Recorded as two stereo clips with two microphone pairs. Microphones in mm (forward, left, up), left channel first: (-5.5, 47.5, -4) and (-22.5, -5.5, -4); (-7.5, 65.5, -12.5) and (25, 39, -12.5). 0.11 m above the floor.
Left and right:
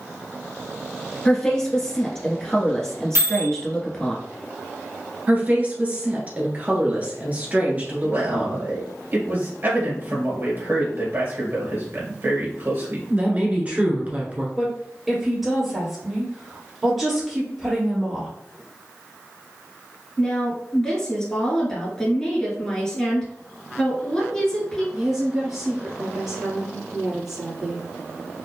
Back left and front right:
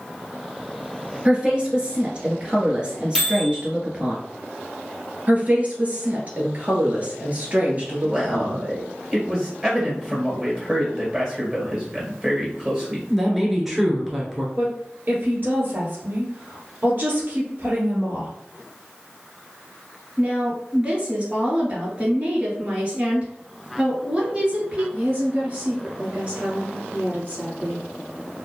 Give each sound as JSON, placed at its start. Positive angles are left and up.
{"t": 1.2, "sound": "a woman speaking", "azimuth_deg": 5, "distance_m": 1.4}
{"t": 3.1, "sound": "a microwave", "azimuth_deg": -125, "distance_m": 2.0}
{"t": 5.3, "sound": "a woman speaking", "azimuth_deg": -65, "distance_m": 1.4}
{"t": 8.0, "sound": "a man speaking", "azimuth_deg": -105, "distance_m": 2.0}
{"t": 13.1, "sound": "a woman speaking", "azimuth_deg": -120, "distance_m": 1.1}
{"t": 14.6, "sound": "a woman speaking", "azimuth_deg": -20, "distance_m": 1.8}
{"t": 20.2, "sound": "a woman speaking", "azimuth_deg": 5, "distance_m": 1.8}
{"t": 24.9, "sound": "a woman speaking", "azimuth_deg": -40, "distance_m": 1.7}